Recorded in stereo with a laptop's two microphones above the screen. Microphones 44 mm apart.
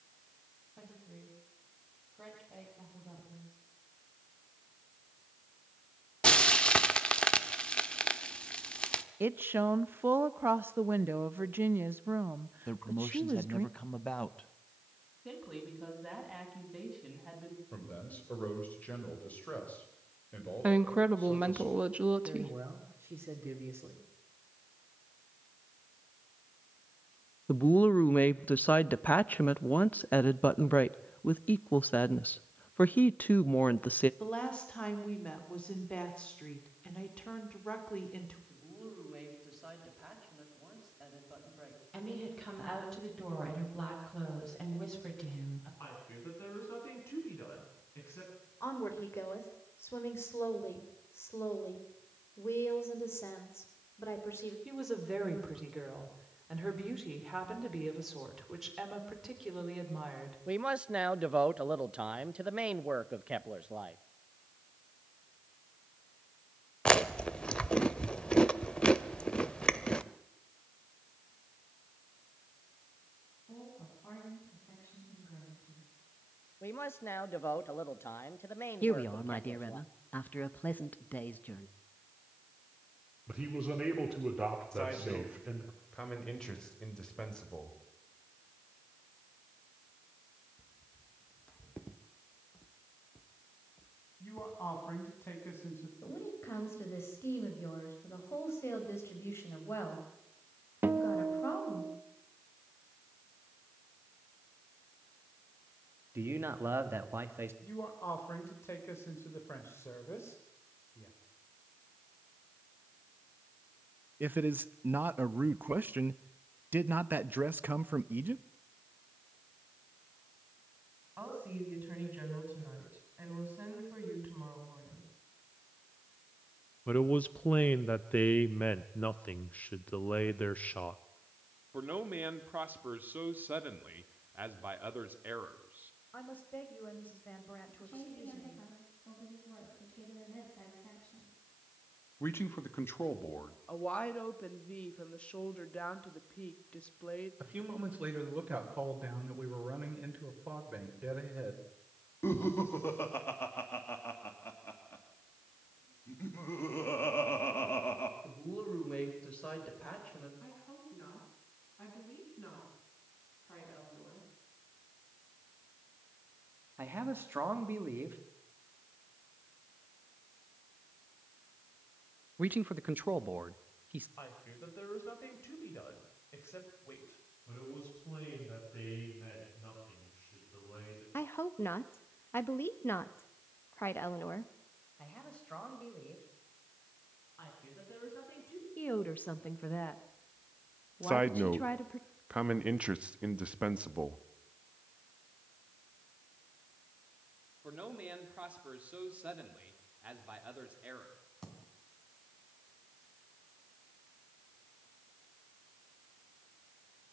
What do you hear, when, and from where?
0.8 s a woman speaking: 5° left (ahead or behind), 4.5 m
6.2 s frying: 25° left (ahead or behind), 1.1 m
9.2 s a woman speaking: 60° right (ahead or behind), 0.7 m
12.7 s a man speaking: 25° left (ahead or behind), 0.8 m
15.2 s a woman speaking: centre (ahead or behind), 7 m
17.7 s a man speaking: 35° left (ahead or behind), 3.5 m
20.6 s a woman speaking: 30° right (ahead or behind), 1.2 m
22.2 s a man speaking: 65° right (ahead or behind), 2.5 m
27.5 s a woman speaking: 40° left (ahead or behind), 0.5 m
34.2 s a woman speaking: 30° left (ahead or behind), 3 m
38.5 s a woman speaking: 5° right (ahead or behind), 5 m
41.9 s a woman speaking: 15° left (ahead or behind), 4.5 m
45.8 s a woman speaking: 80° left, 9.5 m
48.6 s a woman speaking: 75° left (ahead or behind), 3 m
54.6 s a woman speaking: 10° right (ahead or behind), 3.5 m
60.5 s a man speaking: 25° right (ahead or behind), 0.6 m
66.8 s chewing: 25° left (ahead or behind), 0.7 m
73.5 s a woman speaking: 65° left (ahead or behind), 7 m
76.6 s a man speaking: 70° left (ahead or behind), 1.1 m
78.8 s a man speaking: 40° left (ahead or behind), 1.0 m
83.3 s a man speaking: 5° right (ahead or behind), 3.5 m
84.7 s a man speaking: 20° left (ahead or behind), 4.5 m
90.6 s footsteps: 15° left (ahead or behind), 3 m; by 94.5 s 75° left (ahead or behind), 3 m
94.2 s a man speaking: 65° left (ahead or behind), 6 m
96.0 s a woman speaking: 85° left, 5 m
100.8 s a guitar: 50° right (ahead or behind), 1.0 m
106.2 s a man speaking: 70° right (ahead or behind), 1.8 m
107.6 s a man speaking: 80° left, 4 m
114.2 s a man speaking: 50° right (ahead or behind), 0.7 m
121.2 s a woman speaking: 45° right (ahead or behind), 6 m
126.9 s a man speaking: 35° left (ahead or behind), 0.6 m
131.7 s a man speaking: 45° right (ahead or behind), 1.7 m
136.1 s a woman speaking: 40° left (ahead or behind), 4 m
137.8 s a woman speaking: 30° left (ahead or behind), 6.5 m
142.2 s a man speaking: 65° left (ahead or behind), 1.6 m
143.7 s a woman speaking: 30° left (ahead or behind), 1.7 m
147.4 s a man speaking: 25° right (ahead or behind), 3 m
152.2 s laughter: 65° left (ahead or behind), 2 m
158.2 s a woman speaking: 30° left (ahead or behind), 4.5 m
160.4 s a woman speaking: 50° left (ahead or behind), 10 m
166.8 s a man speaking: 60° right (ahead or behind), 2.0 m
172.4 s a man speaking: 45° right (ahead or behind), 0.6 m
174.2 s a woman speaking: 80° left, 4 m
177.5 s a man speaking: 60° left (ahead or behind), 7.5 m
181.1 s a woman speaking: 65° left (ahead or behind), 0.9 m
185.0 s a man speaking: 30° left (ahead or behind), 5 m
187.4 s a woman speaking: 85° left, 9 m
188.8 s a woman speaking: 40° left (ahead or behind), 1.1 m
191.0 s a man speaking: 30° right (ahead or behind), 1.0 m
197.6 s a man speaking: 35° right (ahead or behind), 2 m
201.4 s a dropped coin: 15° left (ahead or behind), 3 m